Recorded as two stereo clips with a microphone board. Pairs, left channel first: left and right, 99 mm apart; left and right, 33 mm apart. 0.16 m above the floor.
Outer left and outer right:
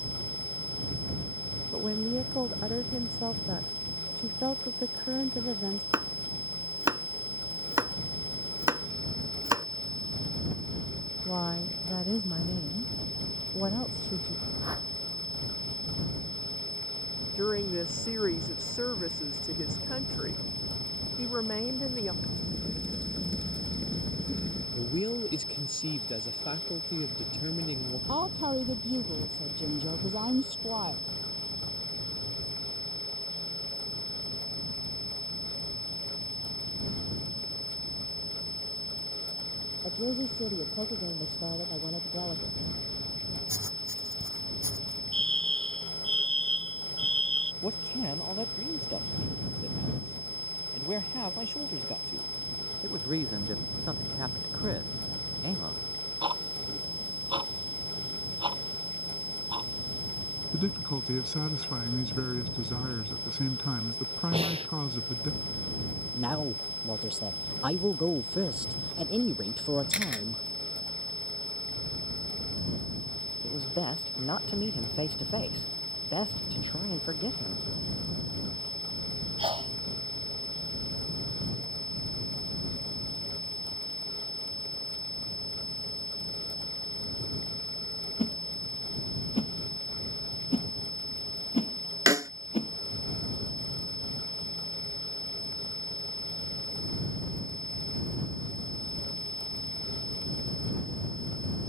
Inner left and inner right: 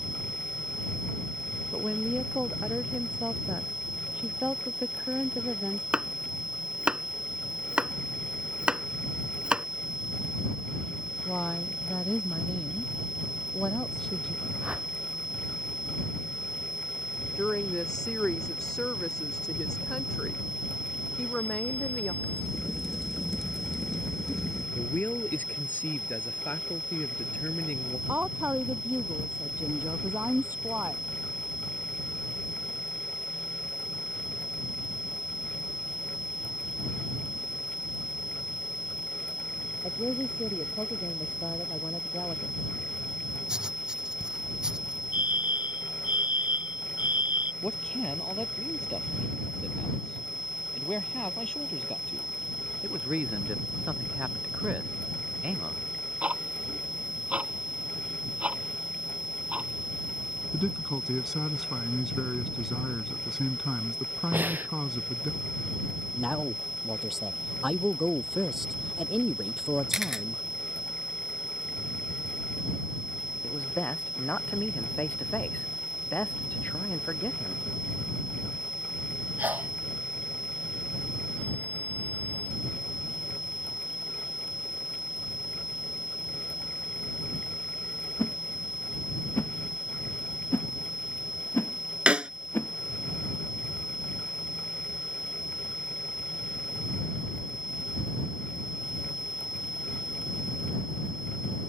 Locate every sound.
1.7 s a woman speaking: 35° right (ahead or behind)
5.9 s chopping: 35° right (ahead or behind)
11.2 s a woman speaking: 25° left (ahead or behind)
14.6 s a whoosh: 35° right (ahead or behind)
17.4 s a woman speaking: 20° left (ahead or behind)
22.2 s a crack: 10° left (ahead or behind)
24.8 s a man speaking: 60° left (ahead or behind)
28.1 s a woman speaking: 75° right (ahead or behind)
39.8 s a woman speaking: 65° left (ahead or behind)
43.5 s writing: 25° right (ahead or behind)
45.1 s a fire alarm: 75° right (ahead or behind)
47.6 s a man speaking: 25° left (ahead or behind)
52.8 s a man speaking: 40° right (ahead or behind)
56.2 s ticking: 50° right (ahead or behind)
60.5 s a man speaking: 5° right (ahead or behind)
64.3 s breathing: 75° right (ahead or behind)
66.1 s a man speaking: 5° right (ahead or behind)
69.9 s a camera shutter: 10° right (ahead or behind)
73.4 s a man speaking: 60° left (ahead or behind)
79.4 s a sneeze: 60° right (ahead or behind)
88.2 s a whoosh: 80° left
92.1 s a snare drum: 35° right (ahead or behind)